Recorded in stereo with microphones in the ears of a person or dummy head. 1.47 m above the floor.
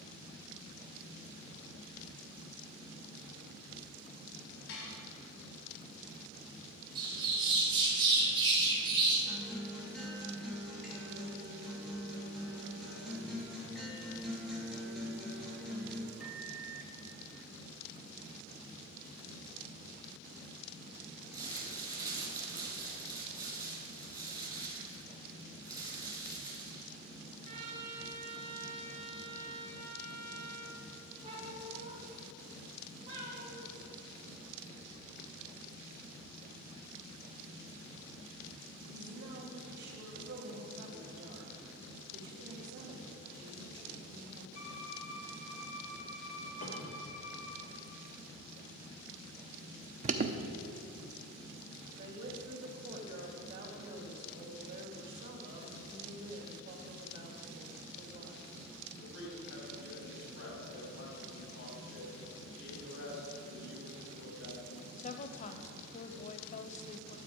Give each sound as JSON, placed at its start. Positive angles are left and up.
{"t": 4.7, "sound": "dishes clattering", "side_deg": 70, "distance_m": 3.0}
{"t": 7.0, "sound": "a bird", "side_deg": -25, "distance_m": 3.0}
{"t": 9.3, "sound": "a guitar", "side_deg": 5, "distance_m": 3.0}
{"t": 16.2, "sound": "a microwave", "side_deg": -5, "distance_m": 0.8}
{"t": 21.3, "sound": "crumpling", "side_deg": -20, "distance_m": 2.5}
{"t": 27.4, "sound": "a trumpet", "side_deg": -55, "distance_m": 2.5}
{"t": 31.2, "sound": "a cat meowing", "side_deg": -25, "distance_m": 3.5}
{"t": 38.9, "sound": "a woman speaking", "side_deg": -70, "distance_m": 2.0}
{"t": 44.5, "sound": "a violin", "side_deg": 40, "distance_m": 2.0}
{"t": 46.6, "sound": "a cupboard door", "side_deg": 45, "distance_m": 2.0}
{"t": 50.0, "sound": "an alarm", "side_deg": -45, "distance_m": 0.6}
{"t": 52.0, "sound": "a woman speaking", "side_deg": -65, "distance_m": 2.5}
{"t": 58.9, "sound": "a man speaking", "side_deg": 65, "distance_m": 3.5}
{"t": 65.0, "sound": "a woman speaking", "side_deg": 35, "distance_m": 0.7}